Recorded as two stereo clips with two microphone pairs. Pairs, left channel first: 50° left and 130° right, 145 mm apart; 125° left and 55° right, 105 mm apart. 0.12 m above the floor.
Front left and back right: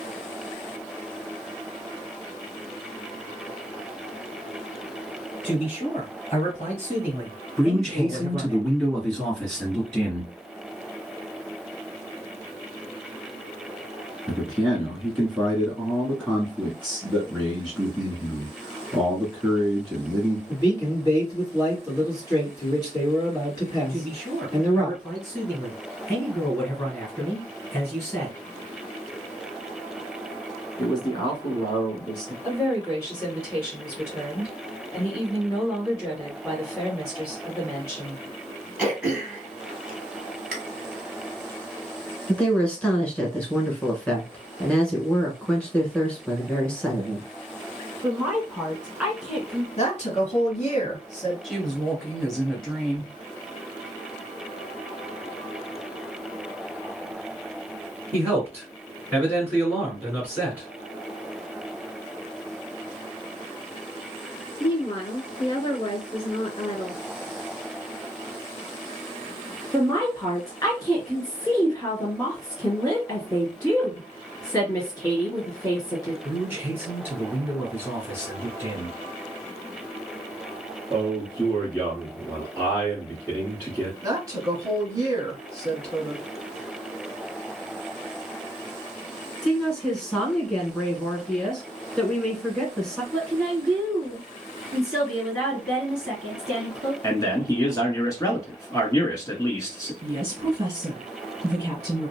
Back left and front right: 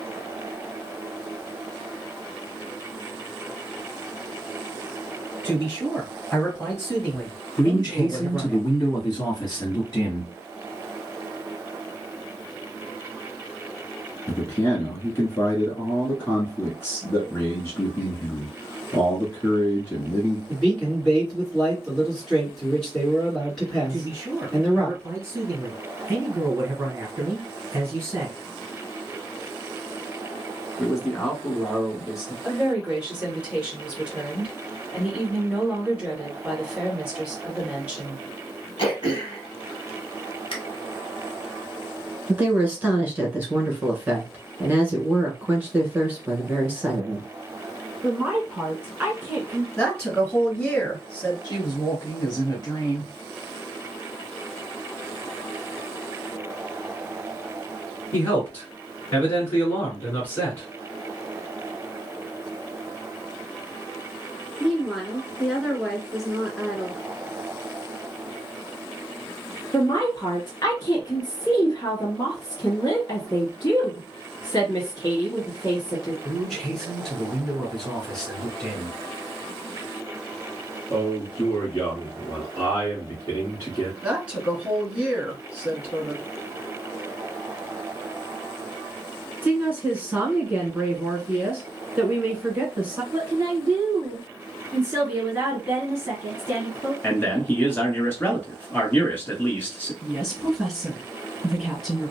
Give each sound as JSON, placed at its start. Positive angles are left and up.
{"t": 5.4, "sound": "a man speaking", "azimuth_deg": 35, "distance_m": 1.8}
{"t": 7.6, "sound": "a man speaking", "azimuth_deg": 140, "distance_m": 2.0}
{"t": 14.3, "sound": "a man speaking", "azimuth_deg": 140, "distance_m": 1.1}
{"t": 20.5, "sound": "a man speaking", "azimuth_deg": 45, "distance_m": 1.8}
{"t": 23.9, "sound": "a man speaking", "azimuth_deg": -10, "distance_m": 1.8}
{"t": 30.8, "sound": "a man speaking", "azimuth_deg": 30, "distance_m": 1.1}
{"t": 32.4, "sound": "a woman speaking", "azimuth_deg": 10, "distance_m": 1.9}
{"t": 38.8, "sound": "throat clearing", "azimuth_deg": 150, "distance_m": 1.3}
{"t": 42.3, "sound": "a woman speaking", "azimuth_deg": -20, "distance_m": 1.1}
{"t": 48.0, "sound": "a woman speaking", "azimuth_deg": -60, "distance_m": 1.1}
{"t": 49.8, "sound": "a woman speaking", "azimuth_deg": 45, "distance_m": 2.0}
{"t": 51.4, "sound": "a woman speaking", "azimuth_deg": 140, "distance_m": 1.5}
{"t": 58.1, "sound": "a man speaking", "azimuth_deg": 170, "distance_m": 1.9}
{"t": 64.6, "sound": "a woman speaking", "azimuth_deg": 35, "distance_m": 1.4}
{"t": 69.7, "sound": "a woman speaking", "azimuth_deg": 105, "distance_m": 1.6}
{"t": 76.2, "sound": "a man speaking", "azimuth_deg": -160, "distance_m": 1.3}
{"t": 80.9, "sound": "a man speaking", "azimuth_deg": 120, "distance_m": 1.3}
{"t": 84.0, "sound": "a woman speaking", "azimuth_deg": -115, "distance_m": 1.2}
{"t": 89.4, "sound": "a woman speaking", "azimuth_deg": -35, "distance_m": 1.0}
{"t": 93.1, "sound": "a woman speaking", "azimuth_deg": -10, "distance_m": 1.8}
{"t": 97.0, "sound": "a man speaking", "azimuth_deg": 80, "distance_m": 1.1}
{"t": 100.0, "sound": "a woman speaking", "azimuth_deg": -140, "distance_m": 1.8}